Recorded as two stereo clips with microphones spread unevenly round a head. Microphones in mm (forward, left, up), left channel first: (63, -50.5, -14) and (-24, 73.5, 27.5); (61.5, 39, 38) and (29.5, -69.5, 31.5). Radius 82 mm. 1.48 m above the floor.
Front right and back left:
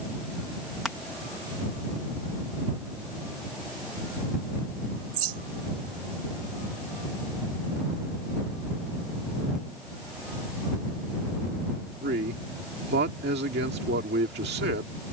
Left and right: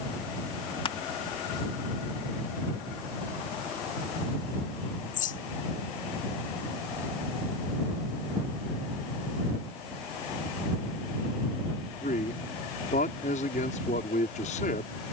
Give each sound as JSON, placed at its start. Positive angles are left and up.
{"t": 0.8, "sound": "crushing", "azimuth_deg": 35}
{"t": 5.1, "sound": "a bird", "azimuth_deg": 100}
{"t": 12.0, "sound": "a man speaking", "azimuth_deg": 110}